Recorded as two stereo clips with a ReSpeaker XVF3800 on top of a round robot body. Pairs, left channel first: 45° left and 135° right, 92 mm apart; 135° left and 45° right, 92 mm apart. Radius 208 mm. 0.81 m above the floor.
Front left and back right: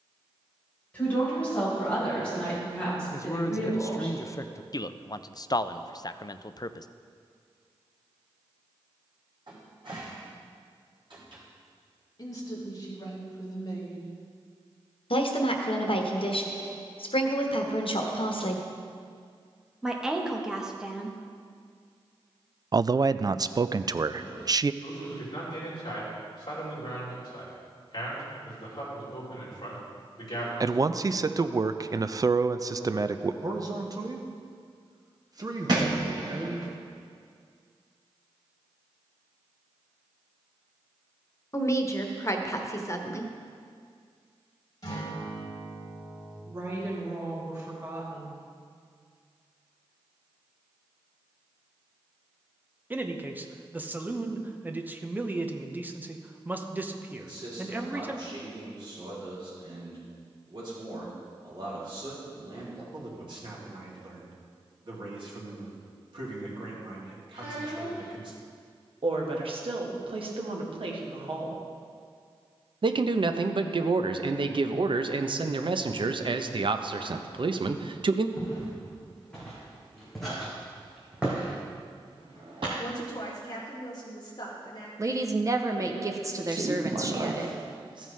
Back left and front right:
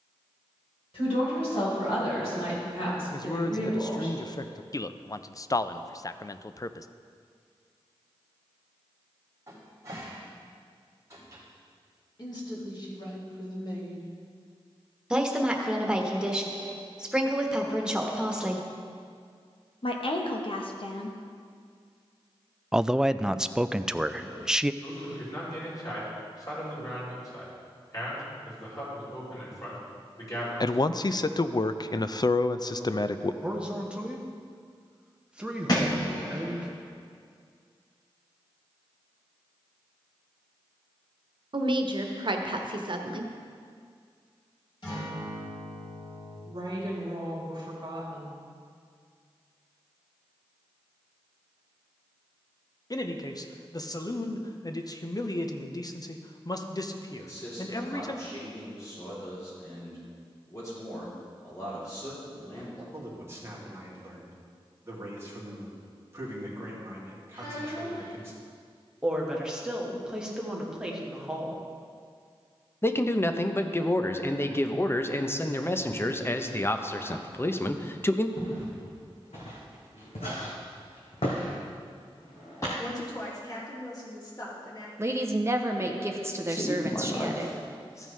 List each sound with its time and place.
0.9 s a woman speaking: 120° left, 4 m; by 4.1 s 125° left, 6.5 m
3.1 s a man speaking: 100° left, 0.7 m
4.7 s a man speaking: 85° left, 0.5 m
9.5 s a cupboard door: 100° right, 2.5 m
12.2 s a woman speaking: 95° left, 2.5 m
15.1 s a woman speaking: 35° left, 1.3 m
19.8 s a woman speaking: 140° left, 1.2 m
22.7 s a man speaking: 125° right, 0.5 m
24.8 s a man speaking: 85° left, 4.5 m
30.6 s a man speaking: 175° left, 0.5 m
33.4 s a man speaking: 120° right, 1.1 m
35.7 s a thud: 175° right, 3 m
41.5 s a woman speaking: 15° right, 1.0 m
44.8 s a guitar: 95° left, 3.5 m
46.5 s a woman speaking: 85° right, 3 m
52.9 s a man speaking: 160° left, 1.1 m
57.2 s a man speaking: 170° right, 3 m
62.9 s a man speaking: 105° right, 2.5 m
67.3 s a child speaking: 175° left, 2.5 m
69.0 s a woman speaking: 125° right, 1.7 m
72.8 s a man speaking: 160° right, 0.7 m
78.4 s footsteps: 120° left, 3.5 m; by 82.7 s 160° right, 1.4 m
82.8 s a woman speaking: 90° left, 2.5 m
85.0 s a woman speaking: 95° right, 0.9 m
86.5 s a woman speaking: 170° right, 0.9 m